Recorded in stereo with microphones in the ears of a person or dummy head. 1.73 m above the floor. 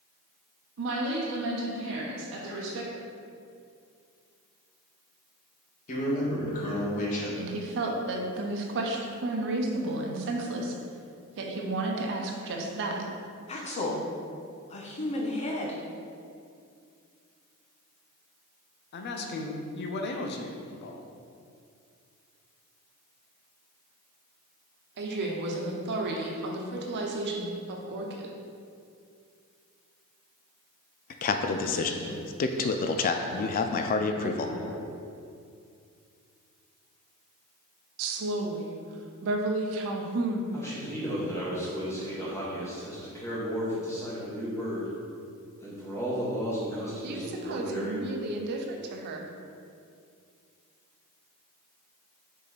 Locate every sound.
0.8 s a woman speaking: 65° right (ahead or behind), 0.9 m
5.9 s a man speaking: 45° left (ahead or behind), 1.8 m
7.4 s a woman speaking: 60° right (ahead or behind), 0.9 m
13.5 s a woman speaking: 40° left (ahead or behind), 1.0 m
18.9 s a man speaking: 65° left (ahead or behind), 0.8 m
25.0 s a woman speaking: 70° right (ahead or behind), 1.0 m
31.1 s a man speaking: 45° left (ahead or behind), 0.5 m
38.0 s a woman speaking: 70° right (ahead or behind), 0.8 m
40.5 s a man speaking: 15° left (ahead or behind), 1.8 m
47.0 s a woman speaking: 65° right (ahead or behind), 0.7 m